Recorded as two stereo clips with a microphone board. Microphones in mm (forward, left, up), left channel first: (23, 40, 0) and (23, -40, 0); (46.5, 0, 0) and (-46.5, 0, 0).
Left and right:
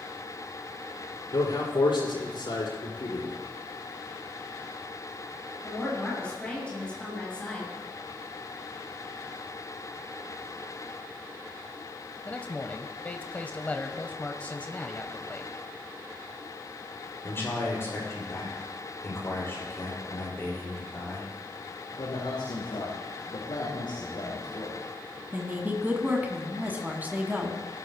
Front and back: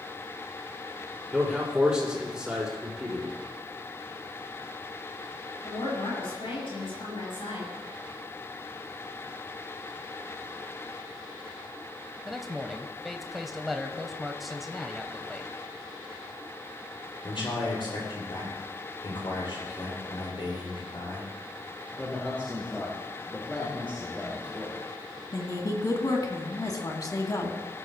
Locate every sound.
1.3 s a man speaking: 95° left, 5.5 m
5.6 s a woman speaking: 15° left, 6.5 m
12.2 s a man speaking: 90° left, 0.9 m
17.2 s a man speaking: 30° left, 6 m
21.9 s a man speaking: 75° left, 5.5 m
25.3 s a woman speaking: 30° right, 2 m